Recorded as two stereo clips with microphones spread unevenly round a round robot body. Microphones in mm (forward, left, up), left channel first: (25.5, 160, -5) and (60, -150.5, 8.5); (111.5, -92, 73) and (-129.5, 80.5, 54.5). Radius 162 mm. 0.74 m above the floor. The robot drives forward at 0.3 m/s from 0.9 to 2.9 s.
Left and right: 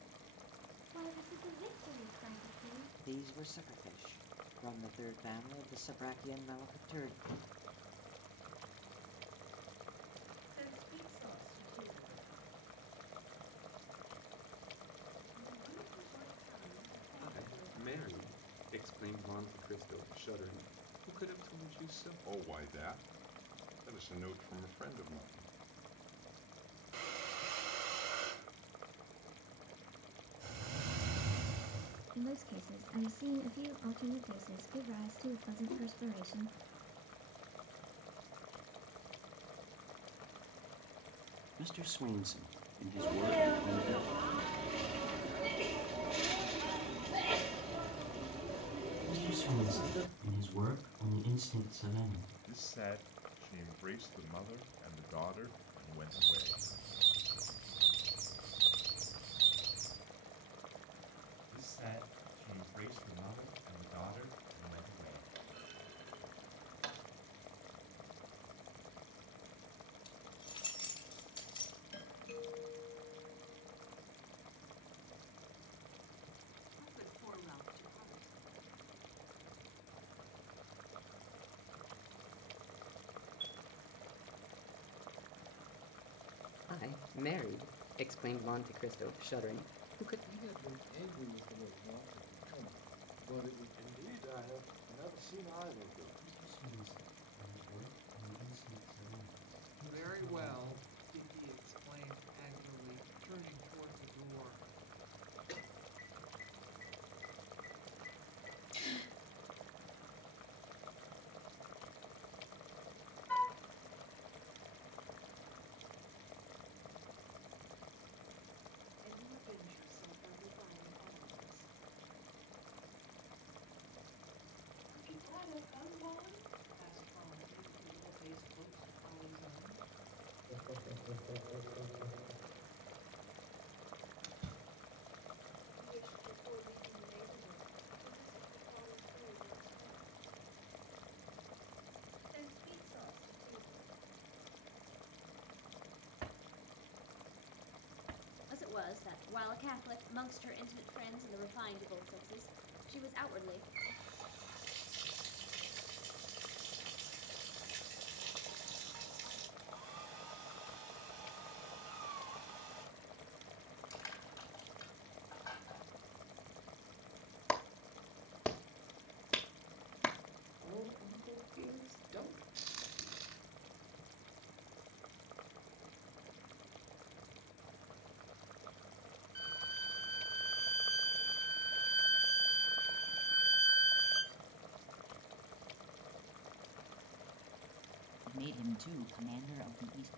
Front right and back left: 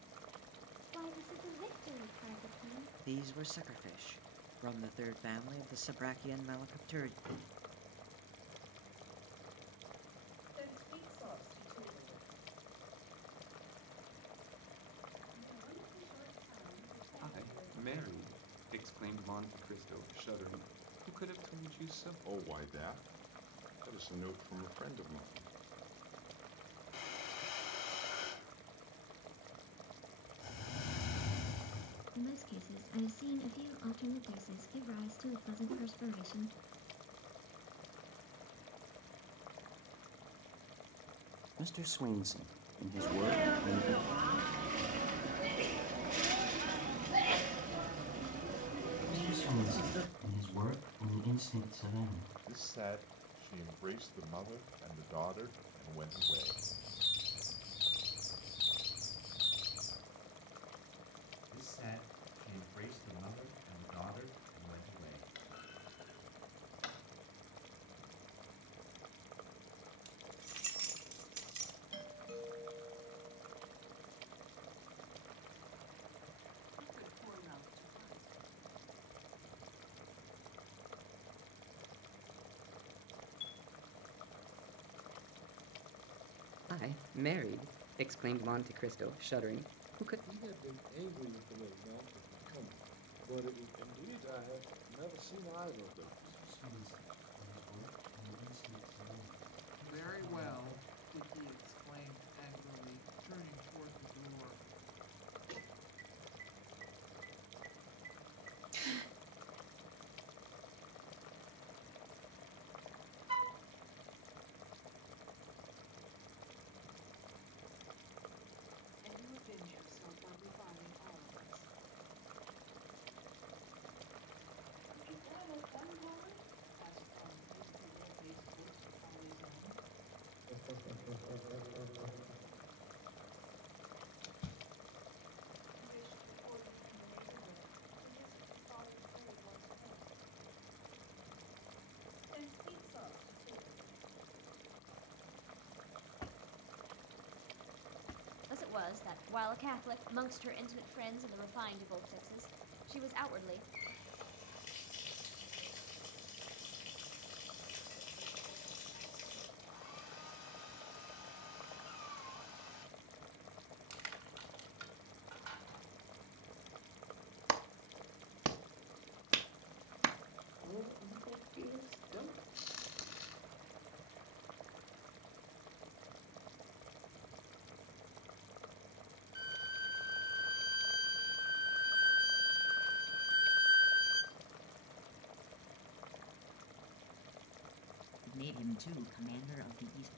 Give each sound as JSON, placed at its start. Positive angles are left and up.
{"t": 0.9, "sound": "a woman speaking", "azimuth_deg": -130, "distance_m": 0.9}
{"t": 3.1, "sound": "a man speaking", "azimuth_deg": 165, "distance_m": 0.5}
{"t": 7.2, "sound": "a thud", "azimuth_deg": 120, "distance_m": 1.8}
{"t": 10.6, "sound": "a woman speaking", "azimuth_deg": -115, "distance_m": 4.5}
{"t": 15.3, "sound": "a woman speaking", "azimuth_deg": 140, "distance_m": 3.5}
{"t": 17.2, "sound": "a man speaking", "azimuth_deg": 140, "distance_m": 1.0}
{"t": 22.2, "sound": "a man speaking", "azimuth_deg": -155, "distance_m": 0.9}
{"t": 26.9, "sound": "breathing", "azimuth_deg": -55, "distance_m": 0.7}
{"t": 32.1, "sound": "a woman speaking", "azimuth_deg": -45, "distance_m": 1.1}
{"t": 35.7, "sound": "a whoosh", "azimuth_deg": 105, "distance_m": 1.0}
{"t": 41.6, "sound": "a man speaking", "azimuth_deg": -140, "distance_m": 0.6}
{"t": 43.0, "sound": "a sneeze", "azimuth_deg": -155, "distance_m": 0.9}
{"t": 49.1, "sound": "a man speaking", "azimuth_deg": -120, "distance_m": 7.0}
{"t": 52.5, "sound": "a man speaking", "azimuth_deg": 85, "distance_m": 0.7}
{"t": 56.1, "sound": "a bird", "azimuth_deg": -80, "distance_m": 3.5}
{"t": 61.5, "sound": "a man speaking", "azimuth_deg": -80, "distance_m": 3.5}
{"t": 65.3, "sound": "a clunk", "azimuth_deg": -85, "distance_m": 1.2}
{"t": 70.0, "sound": "keys jangling", "azimuth_deg": 170, "distance_m": 1.7}
{"t": 71.9, "sound": "a doorbell", "azimuth_deg": 85, "distance_m": 1.6}
{"t": 76.8, "sound": "a woman speaking", "azimuth_deg": 100, "distance_m": 2.0}
{"t": 83.4, "sound": "a chime", "azimuth_deg": -85, "distance_m": 2.0}
{"t": 86.7, "sound": "a man speaking", "azimuth_deg": 130, "distance_m": 0.6}
{"t": 90.3, "sound": "a man speaking", "azimuth_deg": 115, "distance_m": 1.0}
{"t": 93.8, "sound": "a man speaking", "azimuth_deg": -155, "distance_m": 1.1}
{"t": 96.2, "sound": "a man speaking", "azimuth_deg": 150, "distance_m": 6.5}
{"t": 99.9, "sound": "a woman speaking", "azimuth_deg": -70, "distance_m": 1.5}
{"t": 105.5, "sound": "an alarm", "azimuth_deg": 155, "distance_m": 7.0}
{"t": 108.7, "sound": "a gasp", "azimuth_deg": 165, "distance_m": 1.2}
{"t": 113.3, "sound": "a flute", "azimuth_deg": 170, "distance_m": 0.9}
{"t": 119.0, "sound": "a woman speaking", "azimuth_deg": -125, "distance_m": 2.0}
{"t": 124.9, "sound": "a woman speaking", "azimuth_deg": 165, "distance_m": 5.5}
{"t": 130.5, "sound": "laughter", "azimuth_deg": -140, "distance_m": 1.1}
{"t": 134.2, "sound": "a splash", "azimuth_deg": -60, "distance_m": 0.8}
{"t": 135.8, "sound": "a woman speaking", "azimuth_deg": 155, "distance_m": 3.0}
{"t": 142.3, "sound": "a woman speaking", "azimuth_deg": -110, "distance_m": 3.5}
{"t": 146.2, "sound": "a drawer", "azimuth_deg": -115, "distance_m": 0.7}
{"t": 148.5, "sound": "a woman speaking", "azimuth_deg": 145, "distance_m": 0.8}
{"t": 153.7, "sound": "a running tap", "azimuth_deg": -100, "distance_m": 1.3}
{"t": 159.6, "sound": "a hair dryer", "azimuth_deg": -75, "distance_m": 4.0}
{"t": 161.8, "sound": "a cat meowing", "azimuth_deg": -120, "distance_m": 1.9}
{"t": 163.9, "sound": "crushing", "azimuth_deg": 175, "distance_m": 2.0}
{"t": 167.5, "sound": "a clap", "azimuth_deg": -175, "distance_m": 0.8}
{"t": 170.6, "sound": "a woman speaking", "azimuth_deg": -145, "distance_m": 2.0}
{"t": 172.6, "sound": "a crack", "azimuth_deg": -80, "distance_m": 2.5}
{"t": 179.3, "sound": "a violin", "azimuth_deg": -135, "distance_m": 0.6}
{"t": 188.3, "sound": "a man speaking", "azimuth_deg": -20, "distance_m": 0.7}